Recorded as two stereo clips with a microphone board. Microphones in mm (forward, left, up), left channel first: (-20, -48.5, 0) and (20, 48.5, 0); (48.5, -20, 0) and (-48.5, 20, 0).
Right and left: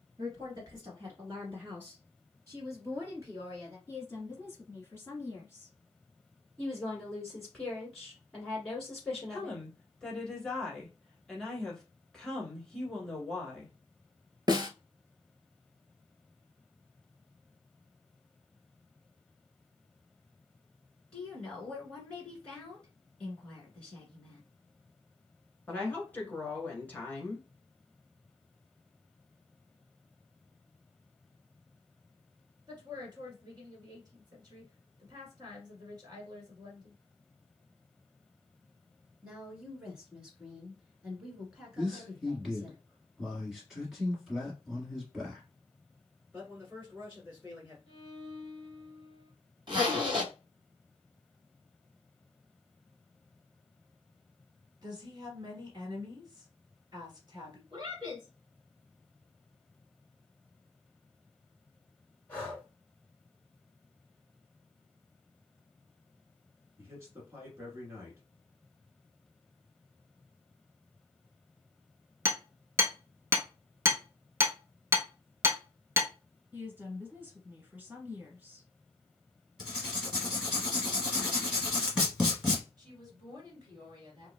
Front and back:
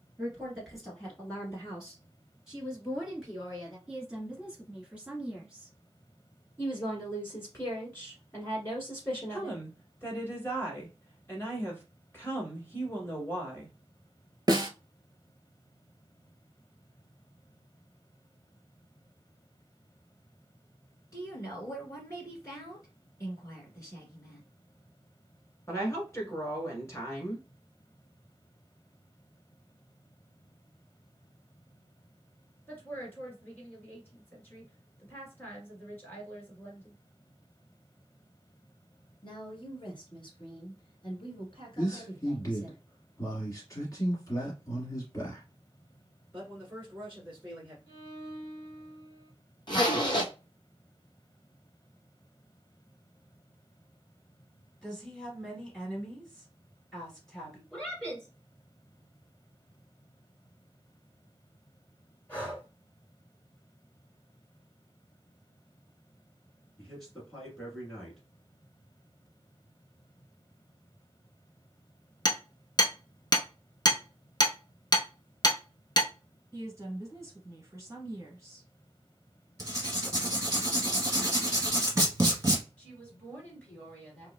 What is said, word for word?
A report of the pistol had alarmed the house. She was born in Peoria. That he has done business with me for some years. He was going to lose his peerage, and had no suspicion of it. Tell him that it is I, and I have come, he will know why. Do you know where one may be found? Inquired the Shaggy Man. But I hope to grow in time. Such were, towards the beginning of the eighteenth century, the pastimes of the rich idlers of London. Now you rest, Miss Green, and we will pack up everything. This he did, lie stretching flat on his back. But when the first rush of this feeling had... Does he have many enemies? Asked Tabby. What happens? He hits the pipe every night. He has done business with me for some years. She was born in Peoria. That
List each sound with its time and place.
0.2 s a woman speaking: 85° left, 1.4 m; by 2.0 s 10° left, 1.3 m
2.5 s a woman speaking: 75° left, 1.8 m
3.9 s a woman speaking: 135° right, 1.1 m
6.6 s a woman speaking: 30° right, 1.3 m
9.3 s a woman speaking: 35° right, 1.2 m
14.5 s a snare drum: 110° left, 0.5 m
21.1 s a woman speaking: 40° right, 1.8 m
25.7 s a woman speaking: 55° right, 1.2 m
32.7 s a woman speaking: 40° left, 1.7 m
39.2 s a woman speaking: 5° right, 1.8 m
41.8 s a man speaking: 15° right, 1.8 m
46.3 s a man speaking: 115° left, 1.1 m
47.9 s a violin: 25° left, 1.4 m
49.7 s a zipper: 20° left, 1.1 m
54.8 s a woman speaking: 60° left, 2 m
57.7 s a woman speaking: 60° left, 1.8 m
62.3 s breathing: 70° right, 1.3 m
66.8 s a man speaking: 60° left, 1.4 m
72.2 s hammering: 10° left, 0.6 m
76.5 s a woman speaking: 125° left, 1.4 m
79.6 s writing: 150° left, 1.8 m
82.8 s a woman speaking: 50° left, 2 m